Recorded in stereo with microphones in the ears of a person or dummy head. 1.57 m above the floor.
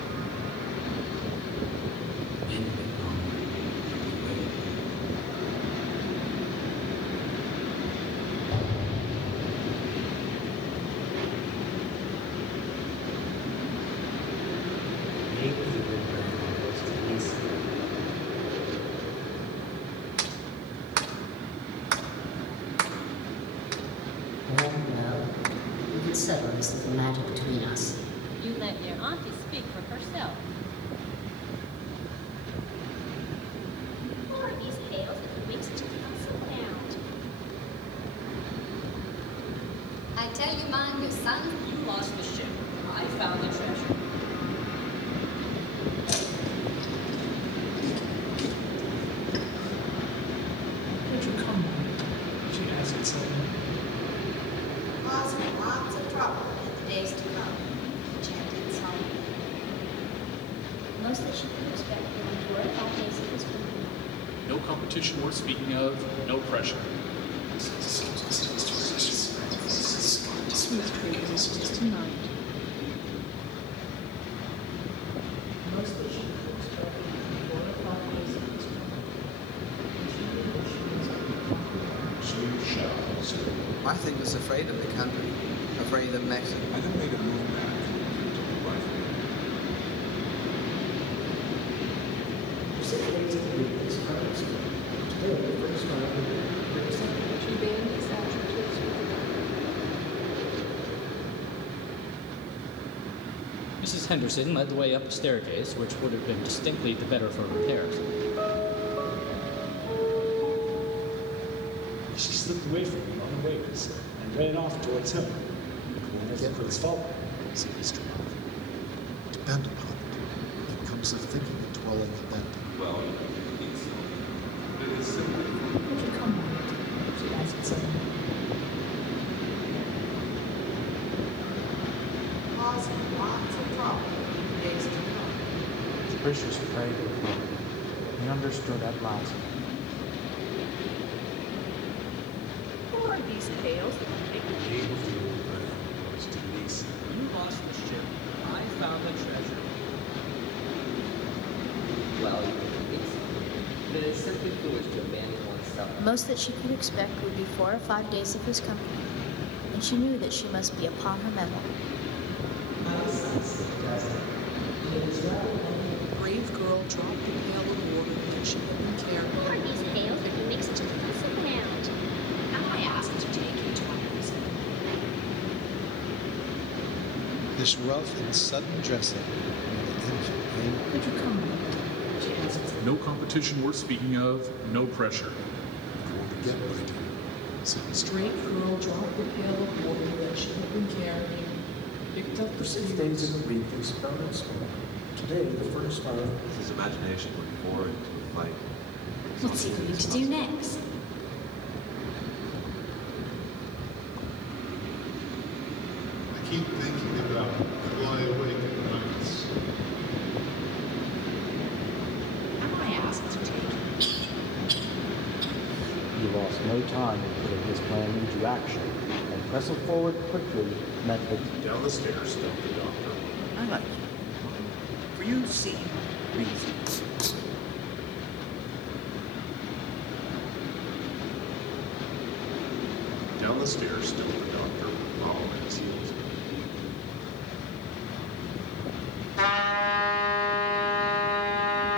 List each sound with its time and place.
2.5 s a man speaking: 25° left (ahead or behind), 5 m; by 4.5 s 20° left (ahead or behind), 4.5 m
8.5 s an explosion: 45° left (ahead or behind), 5.5 m
15.2 s a man speaking: 20° left (ahead or behind), 5.5 m
20.2 s a clap: 50° right (ahead or behind), 0.9 m
24.5 s a woman speaking: 70° left (ahead or behind), 3 m
28.4 s a woman speaking: 10° right (ahead or behind), 1.1 m
34.3 s a woman speaking: 75° left (ahead or behind), 2.5 m
40.2 s a woman speaking: 75° left (ahead or behind), 2.5 m
41.6 s a man speaking: 55° left (ahead or behind), 3 m
46.1 s chewing: 45° left (ahead or behind), 2.5 m
51.1 s a woman speaking: 75° left (ahead or behind), 4 m
55.0 s a woman speaking: 75° left (ahead or behind), 4.5 m
61.0 s a woman speaking: 60° left (ahead or behind), 1.4 m
64.4 s a man speaking: 45° left (ahead or behind), 1.4 m
67.6 s whispering: 85° left, 5.5 m
70.7 s a woman speaking: 20° left (ahead or behind), 0.7 m
75.6 s a woman speaking: 85° left, 2.5 m
82.2 s a man speaking: 40° left (ahead or behind), 4.5 m
83.8 s a man speaking: 70° left (ahead or behind), 1.2 m
86.7 s a man speaking: 45° left (ahead or behind), 3 m
92.8 s a man speaking: 80° left, 4 m
97.4 s a woman speaking: 10° left (ahead or behind), 1.4 m
103.8 s a man speaking: 75° left (ahead or behind), 0.6 m
107.5 s a piano: 25° left (ahead or behind), 4 m
112.1 s a man speaking: 45° right (ahead or behind), 1.3 m
116.0 s a man speaking: 65° right (ahead or behind), 0.7 m
122.7 s a man speaking: 35° left (ahead or behind), 4 m
125.8 s a woman speaking: 15° left (ahead or behind), 2 m
132.5 s a woman speaking: 55° left (ahead or behind), 5.5 m
136.2 s a man speaking: 15° left (ahead or behind), 0.8 m
142.9 s a woman speaking: 50° left (ahead or behind), 1.0 m
144.5 s a man speaking: 30° left (ahead or behind), 1.6 m
147.1 s a man speaking: 75° right (ahead or behind), 0.6 m
152.2 s a man speaking: 25° left (ahead or behind), 1.4 m
156.0 s a woman speaking: 70° left (ahead or behind), 0.7 m
162.8 s a woman speaking: 30° left (ahead or behind), 4.5 m
166.0 s a woman speaking: 80° right, 0.7 m
169.4 s a woman speaking: 50° right (ahead or behind), 1.2 m
172.5 s a woman speaking: 40° left (ahead or behind), 2 m
177.6 s a man speaking: 40° left (ahead or behind), 0.6 m
180.9 s a woman speaking: 60° left (ahead or behind), 4.5 m
182.8 s a man speaking: 70° right (ahead or behind), 0.6 m
186.0 s a man speaking: 65° left (ahead or behind), 1.5 m
187.9 s a woman speaking: 50° left (ahead or behind), 1.6 m
192.6 s a man speaking: 35° left (ahead or behind), 3.5 m
196.5 s a man speaking: 70° right (ahead or behind), 0.7 m
199.4 s a woman speaking: 45° left (ahead or behind), 2.5 m
206.3 s a man speaking: 35° left (ahead or behind), 5.5 m
212.6 s a woman speaking: 40° right (ahead or behind), 1.3 m
214.0 s a cough: 25° right (ahead or behind), 1.6 m
216.2 s a man speaking: 10° left (ahead or behind), 0.6 m
221.6 s a man speaking: 80° left, 2.5 m
223.6 s a man speaking: 10° right (ahead or behind), 0.7 m
226.9 s writing: 60° left (ahead or behind), 0.8 m
233.4 s a man speaking: 80° right, 1.2 m
239.4 s a trumpet: 55° left (ahead or behind), 3 m